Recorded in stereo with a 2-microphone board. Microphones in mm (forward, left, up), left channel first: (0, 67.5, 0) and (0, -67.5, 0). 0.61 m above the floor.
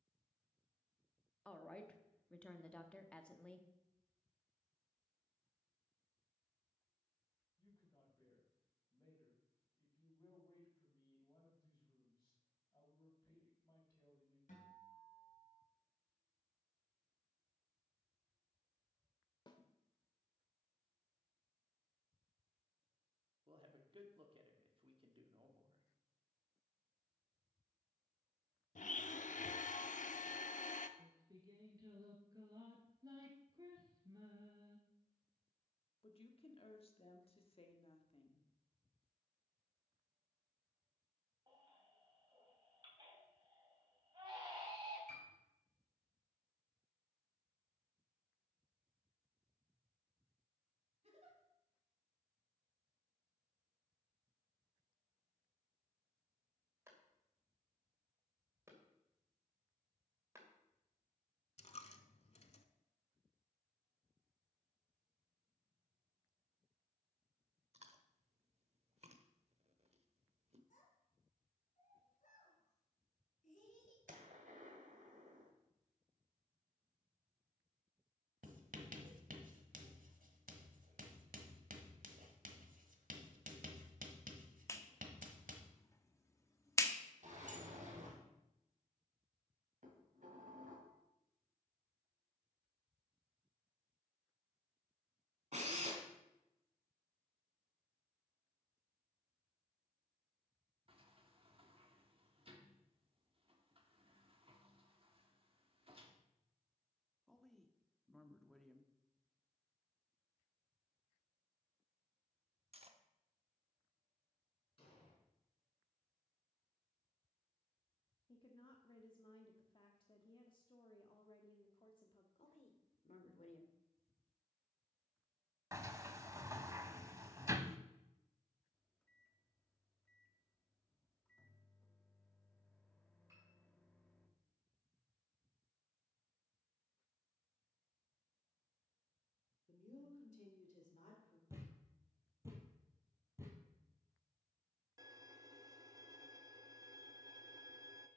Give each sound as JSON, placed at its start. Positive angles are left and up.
{"t": 1.4, "sound": "a woman speaking", "side_deg": 10, "distance_m": 0.8}
{"t": 7.6, "sound": "a man speaking", "side_deg": 25, "distance_m": 4.5}
{"t": 14.5, "sound": "a guitar", "side_deg": 75, "distance_m": 4.0}
{"t": 19.5, "sound": "a snare drum", "side_deg": 35, "distance_m": 1.0}
{"t": 23.5, "sound": "a man speaking", "side_deg": -40, "distance_m": 1.5}
{"t": 28.8, "sound": "a blender", "side_deg": 70, "distance_m": 0.5}
{"t": 31.0, "sound": "singing", "side_deg": -30, "distance_m": 2.0}
{"t": 36.0, "sound": "a woman speaking", "side_deg": 45, "distance_m": 1.3}
{"t": 41.5, "sound": "a baby crying", "side_deg": -35, "distance_m": 3.0}
{"t": 45.1, "sound": "a piano", "side_deg": -75, "distance_m": 4.0}
{"t": 51.0, "sound": "a giggle", "side_deg": -55, "distance_m": 2.5}
{"t": 56.9, "sound": "a clap", "side_deg": -20, "distance_m": 2.5}
{"t": 61.6, "sound": "a dropped coin", "side_deg": 55, "distance_m": 0.8}
{"t": 67.7, "sound": "chewing", "side_deg": -55, "distance_m": 0.8}
{"t": 70.7, "sound": "a child speaking", "side_deg": 70, "distance_m": 3.5}
{"t": 74.1, "sound": "a gunshot", "side_deg": -75, "distance_m": 1.6}
{"t": 78.4, "sound": "writing", "side_deg": -85, "distance_m": 1.3}
{"t": 84.7, "sound": "a clap", "side_deg": 20, "distance_m": 0.8}
{"t": 87.2, "sound": "a sliding door", "side_deg": -65, "distance_m": 3.5}
{"t": 89.8, "sound": "dishes clattering", "side_deg": -80, "distance_m": 2.5}
{"t": 95.5, "sound": "a drill", "side_deg": -60, "distance_m": 2.0}
{"t": 100.9, "sound": "a sliding door", "side_deg": -45, "distance_m": 1.1}
{"t": 107.3, "sound": "a woman speaking", "side_deg": 0, "distance_m": 0.9}
{"t": 112.7, "sound": "cutlery clinking", "side_deg": -50, "distance_m": 0.8}
{"t": 114.8, "sound": "an explosion", "side_deg": 45, "distance_m": 3.0}
{"t": 118.3, "sound": "a woman speaking", "side_deg": 35, "distance_m": 1.1}
{"t": 122.3, "sound": "a woman speaking", "side_deg": 60, "distance_m": 1.5}
{"t": 125.7, "sound": "a sliding door", "side_deg": -25, "distance_m": 0.6}
{"t": 128.7, "sound": "a microwave", "side_deg": 10, "distance_m": 1.0}
{"t": 133.3, "sound": "a piano", "side_deg": -20, "distance_m": 5.0}
{"t": 139.7, "sound": "a woman speaking", "side_deg": 65, "distance_m": 2.0}
{"t": 141.5, "sound": "a thud", "side_deg": -20, "distance_m": 1.8}
{"t": 145.0, "sound": "a violin", "side_deg": -30, "distance_m": 0.6}